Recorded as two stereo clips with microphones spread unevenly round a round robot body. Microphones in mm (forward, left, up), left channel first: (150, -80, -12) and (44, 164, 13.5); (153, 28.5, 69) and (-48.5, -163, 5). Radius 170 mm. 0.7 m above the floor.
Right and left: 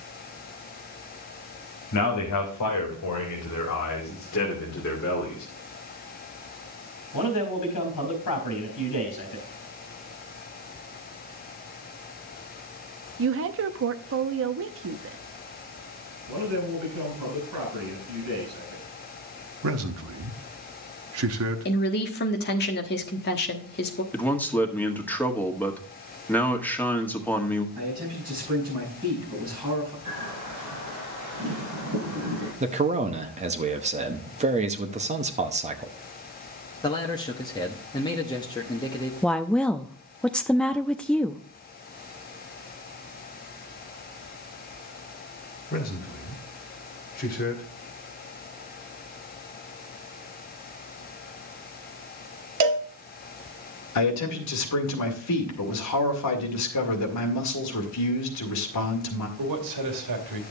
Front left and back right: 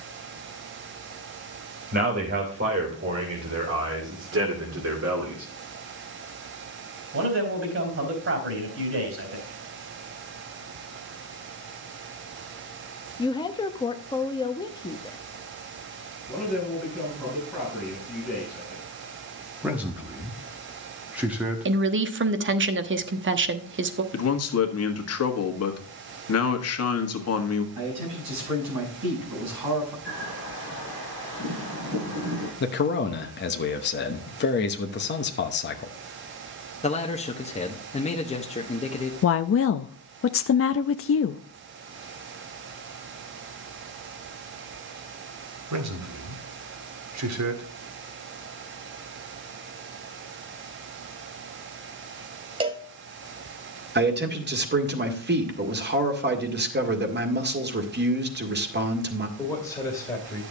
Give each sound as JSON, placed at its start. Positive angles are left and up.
{"t": 1.9, "sound": "a man speaking", "azimuth_deg": -95, "distance_m": 3.5}
{"t": 7.1, "sound": "a man speaking", "azimuth_deg": -95, "distance_m": 4.0}
{"t": 13.2, "sound": "a woman speaking", "azimuth_deg": 130, "distance_m": 0.6}
{"t": 16.3, "sound": "a man speaking", "azimuth_deg": 135, "distance_m": 5.0}
{"t": 19.6, "sound": "a man speaking", "azimuth_deg": 150, "distance_m": 1.0}
{"t": 21.6, "sound": "a woman speaking", "azimuth_deg": -115, "distance_m": 1.1}
{"t": 24.1, "sound": "a man speaking", "azimuth_deg": 10, "distance_m": 1.7}
{"t": 27.8, "sound": "a man speaking", "azimuth_deg": -170, "distance_m": 6.0}
{"t": 30.1, "sound": "a bird", "azimuth_deg": 170, "distance_m": 6.0}
{"t": 32.6, "sound": "a man speaking", "azimuth_deg": 70, "distance_m": 1.0}
{"t": 36.8, "sound": "a man speaking", "azimuth_deg": -25, "distance_m": 1.1}
{"t": 39.2, "sound": "a woman speaking", "azimuth_deg": 10, "distance_m": 0.5}
{"t": 45.7, "sound": "a man speaking", "azimuth_deg": -130, "distance_m": 1.9}
{"t": 52.6, "sound": "a cowbell", "azimuth_deg": 150, "distance_m": 0.7}
{"t": 54.0, "sound": "a man speaking", "azimuth_deg": -90, "distance_m": 1.9}
{"t": 59.4, "sound": "a man speaking", "azimuth_deg": 125, "distance_m": 2.5}